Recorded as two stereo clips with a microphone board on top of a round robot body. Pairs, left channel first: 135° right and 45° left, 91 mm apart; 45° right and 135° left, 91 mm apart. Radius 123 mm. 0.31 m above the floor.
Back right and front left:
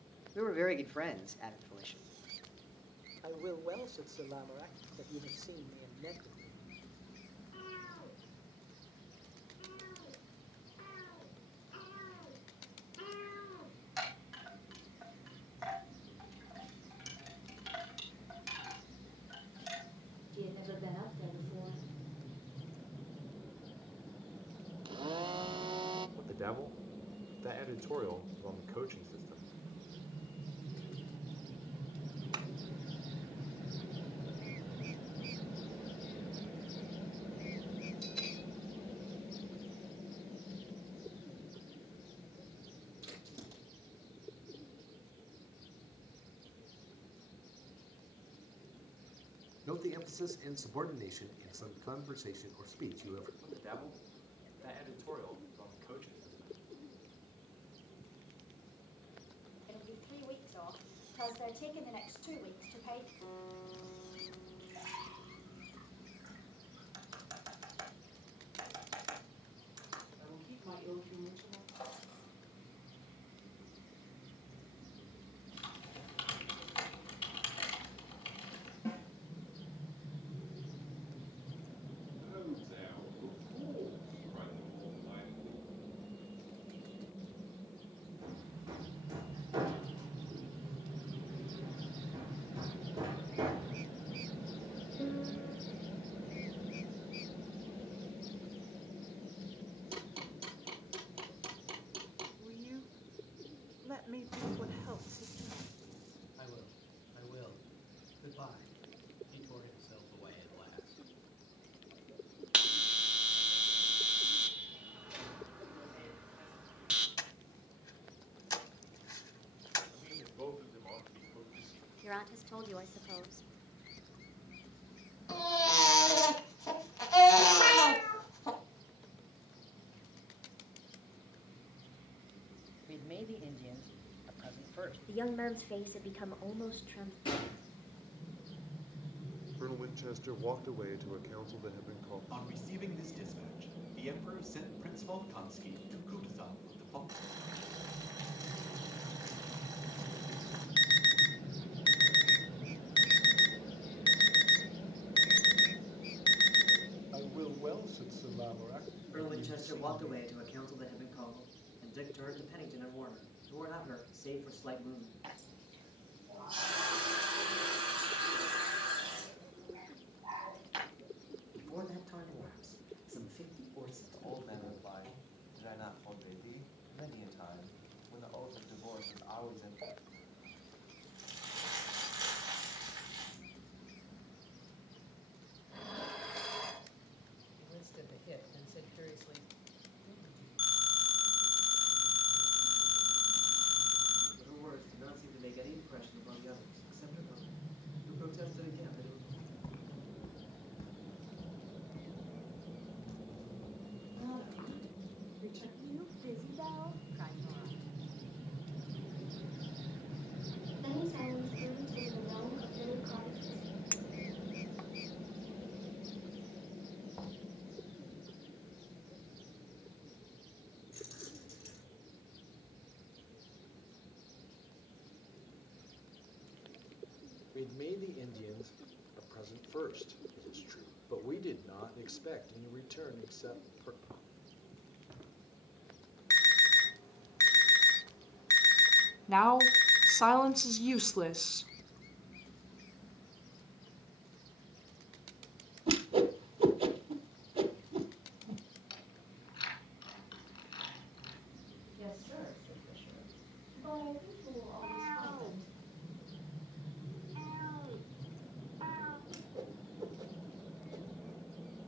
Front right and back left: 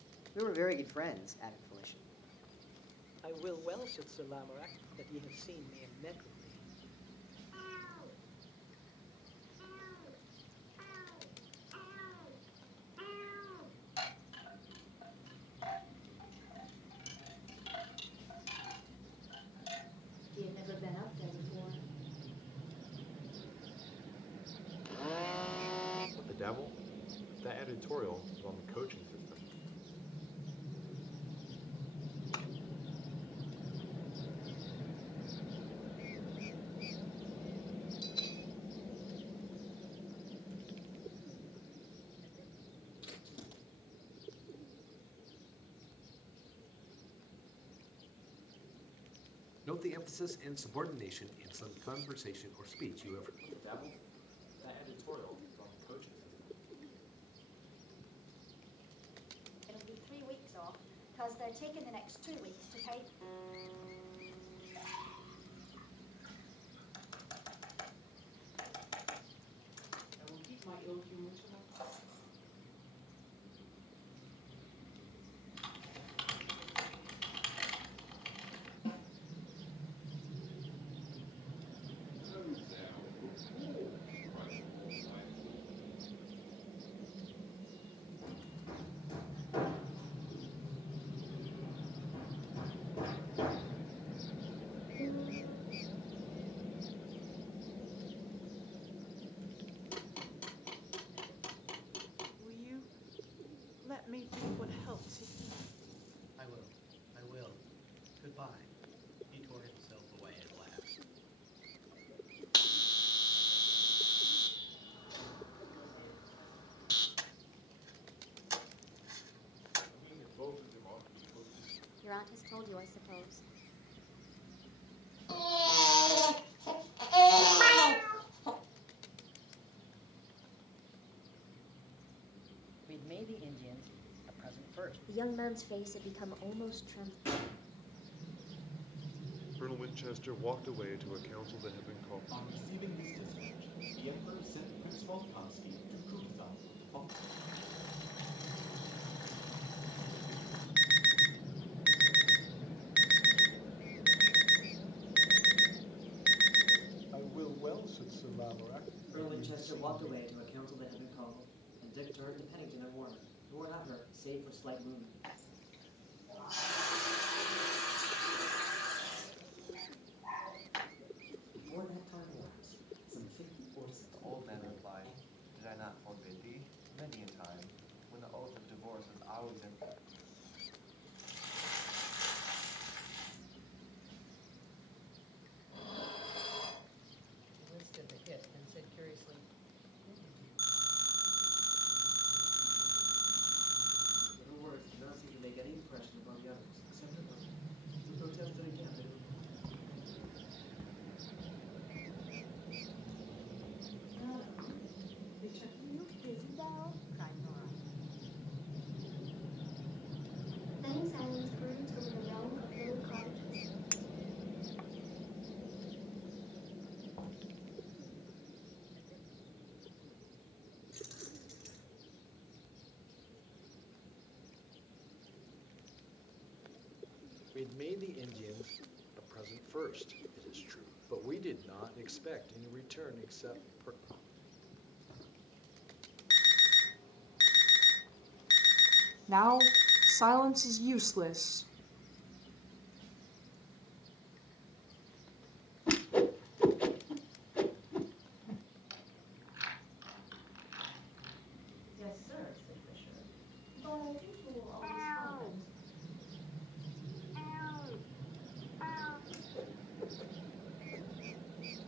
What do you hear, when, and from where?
0.3 s a man speaking: 60° right, 1.1 m
3.2 s a man speaking: 35° left, 1.1 m
7.4 s a cat meowing: 140° right, 2 m
14.0 s a chime: 45° right, 3.5 m
20.3 s a woman speaking: 5° right, 5 m
24.9 s a blender: 30° left, 0.5 m
26.2 s a man speaking: 20° left, 1.3 m
32.3 s tapping: 5° left, 0.7 m
38.0 s a bell: 55° right, 2 m
43.0 s a crack: 10° right, 8 m
49.7 s a man speaking: 50° left, 1.6 m
53.4 s a man speaking: 30° right, 3 m
59.7 s a woman speaking: 125° right, 3.5 m
63.2 s a guitar: 125° right, 3 m
64.6 s a splash: 10° right, 8 m
66.9 s typing on a keyboard: 5° right, 2 m
70.2 s a woman speaking: straight ahead, 7.5 m
71.7 s a drawer: 105° right, 6.5 m
75.6 s typing on a keyboard: 130° right, 3 m
78.8 s a snare drum: 75° right, 2.5 m
82.2 s a man speaking: 10° right, 6.5 m
88.2 s hammering: 10° right, 5 m
95.0 s a piano: 60° right, 4.5 m
99.9 s ticking: 25° left, 8 m
102.4 s a woman speaking: 65° left, 0.9 m
104.3 s an explosion: 45° right, 4 m
106.4 s a man speaking: 145° right, 2.5 m
112.5 s a bell: 30° right, 1.7 m
117.2 s breathing: 175° right, 1.3 m
119.9 s a man speaking: 35° right, 2.5 m
122.0 s a woman speaking: 55° right, 1.2 m
125.3 s a baby crying: 85° right, 2.5 m
127.5 s a cat meowing: 135° right, 2.5 m
132.9 s a man speaking: 90° left, 1.2 m
135.1 s a woman speaking: 75° right, 1.5 m
137.2 s a gunshot: 110° right, 6.5 m
139.6 s a man speaking: 35° left, 1.0 m
142.3 s a man speaking: 50° right, 4.5 m
147.1 s boiling: 5° right, 3 m
150.8 s an alarm: 150° right, 1.1 m
157.1 s a man speaking: 5° right, 1.7 m
159.1 s a man speaking: 85° right, 4 m
165.2 s a running tap: 15° left, 7.5 m
171.5 s a man speaking: 45° right, 4 m
174.1 s a man speaking: 150° right, 3 m
179.8 s crumpling: straight ahead, 4 m
185.7 s dishes clattering: 50° right, 1.9 m
187.6 s a man speaking: 150° right, 2 m
190.6 s a phone ringing: 100° right, 1.9 m
194.4 s a man speaking: 20° right, 4 m
199.3 s footsteps: 175° right, 1.2 m; by 205.1 s 150° right, 6 m
204.1 s a woman speaking: 5° right, 7.5 m
205.8 s a woman speaking: 5° right, 1.4 m
210.8 s a woman speaking: 5° left, 7 m
213.9 s a clink: 95° right, 0.6 m
217.2 s knocking: 65° right, 2 m
220.9 s keys jangling: 135° right, 8 m
227.5 s a man speaking: 135° right, 1.4 m
234.0 s footsteps: 25° right, 6 m; by 235.3 s 20° right, 5.5 m
236.3 s an alarm: 80° right, 3 m
239.3 s a woman speaking: 145° left, 1.1 m
245.9 s a whoosh: 30° left, 0.8 m
248.9 s chewing: 160° right, 3.5 m
252.0 s a woman speaking: 10° left, 5 m
254.7 s a cat meowing: 30° left, 1.1 m
259.3 s a whoosh: 5° left, 2 m